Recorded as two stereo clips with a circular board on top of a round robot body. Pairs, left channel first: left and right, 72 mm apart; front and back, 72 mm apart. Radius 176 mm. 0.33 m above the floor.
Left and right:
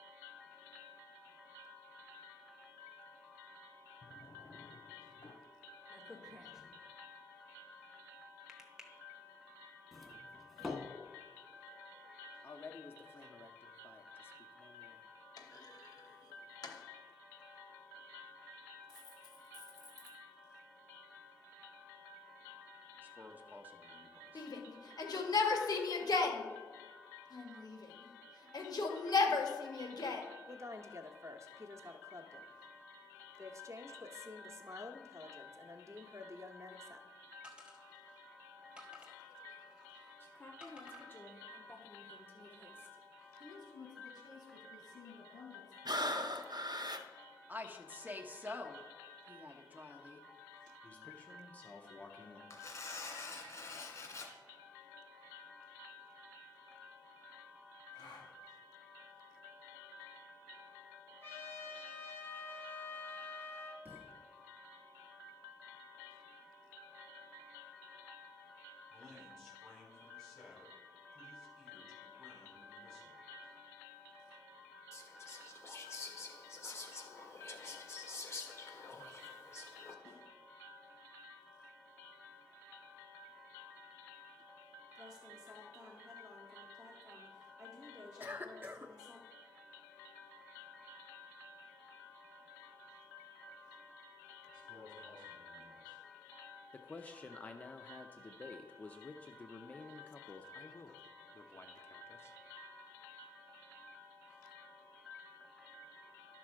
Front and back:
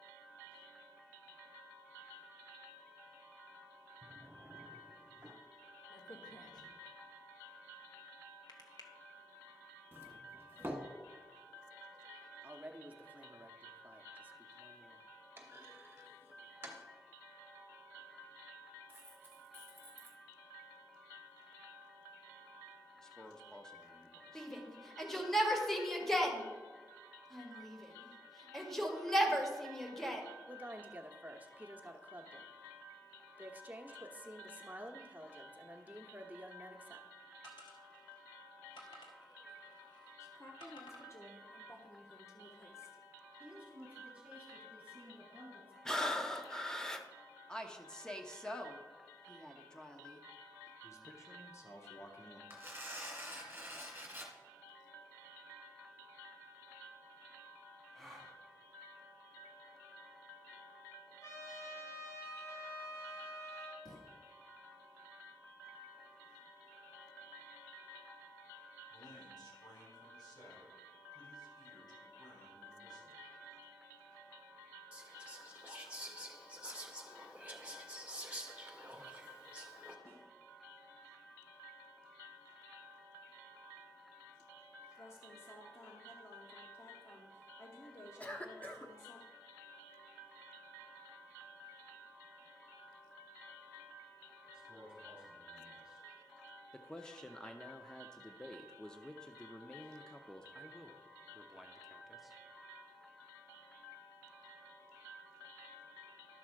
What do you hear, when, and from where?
4.0 s a drawer: 115° left, 2 m
5.9 s a crack: 10° right, 1.1 m
9.9 s a doorbell: straight behind, 1.9 m
12.4 s a man speaking: 125° left, 1.1 m
15.4 s a clunk: 120° left, 1.1 m
18.9 s a dropped coin: 115° left, 2.0 m
23.0 s a man speaking: 70° right, 1.1 m
24.4 s a shout: 85° left, 1.8 m
30.5 s a woman speaking: 120° right, 1.2 m
37.4 s a dropped coin: 15° right, 1.1 m
40.2 s a woman speaking: 35° left, 1.5 m
43.4 s a woman speaking: 105° left, 4.5 m
45.9 s breathing: 80° right, 0.8 m
47.5 s a woman speaking: 65° right, 1.2 m
50.8 s a man speaking: 30° left, 1.5 m
52.5 s tearing paper: 125° left, 2 m
57.9 s a gasp: 85° left, 2 m
61.2 s a trumpet: 35° left, 1.9 m
63.9 s a thud: 25° right, 1.9 m
68.9 s a man speaking: 5° left, 4 m
74.9 s whispering: 115° left, 1.9 m
80.0 s a snare drum: 50° left, 5 m
85.0 s a woman speaking: 15° right, 1.6 m
88.2 s a cough: 50° right, 1.3 m
94.5 s a man speaking: 100° left, 5 m
96.7 s a man speaking: 65° left, 0.9 m
100.5 s a man speaking: 95° left, 0.9 m